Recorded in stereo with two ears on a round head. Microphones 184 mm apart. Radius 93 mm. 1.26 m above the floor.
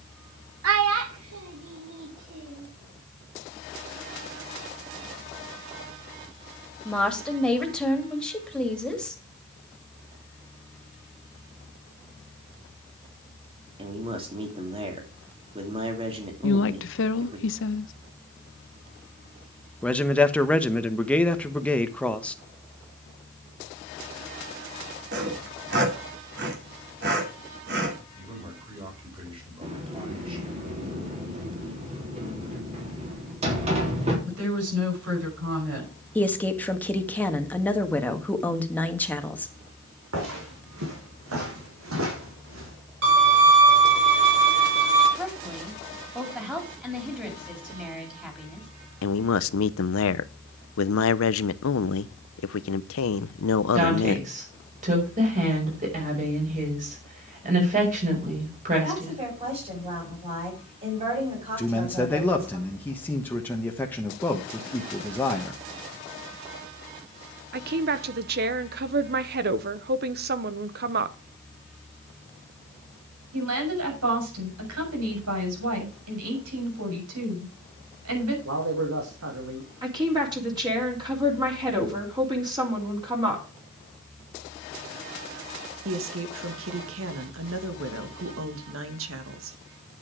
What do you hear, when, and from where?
0.6 s a child speaking: 75° right (ahead or behind), 0.8 m; by 2.7 s 55° right (ahead or behind), 3 m
6.8 s a woman speaking: 5° left (ahead or behind), 2.5 m
13.8 s a man speaking: 25° right (ahead or behind), 2.5 m
16.4 s a woman speaking: 65° left (ahead or behind), 0.8 m
19.8 s a man speaking: 5° left (ahead or behind), 1.0 m
25.1 s sawing: 55° right (ahead or behind), 3 m
28.2 s a man speaking: 25° right (ahead or behind), 5.5 m
29.6 s a sliding door: 30° right (ahead or behind), 3.5 m
34.2 s a woman speaking: 65° right (ahead or behind), 7.5 m
36.1 s a woman speaking: 10° left (ahead or behind), 1.4 m
40.1 s footsteps: 75° right (ahead or behind), 6 m; by 42.8 s 65° right (ahead or behind), 4.5 m
43.0 s a violin: 55° right (ahead or behind), 4.5 m
45.2 s a woman speaking: 5° right (ahead or behind), 3.5 m
49.0 s a man speaking: 75° left (ahead or behind), 0.7 m
53.7 s a woman speaking: 40° right (ahead or behind), 6 m
58.8 s a woman speaking: 30° right (ahead or behind), 7 m
61.6 s a man speaking: 10° left (ahead or behind), 1.3 m
67.5 s a woman speaking: 50° right (ahead or behind), 0.9 m
73.3 s a woman speaking: 90° right, 6.5 m
78.5 s a man speaking: 75° right (ahead or behind), 2.5 m
79.8 s a woman speaking: 20° right (ahead or behind), 3 m
85.8 s a woman speaking: 70° right (ahead or behind), 1.7 m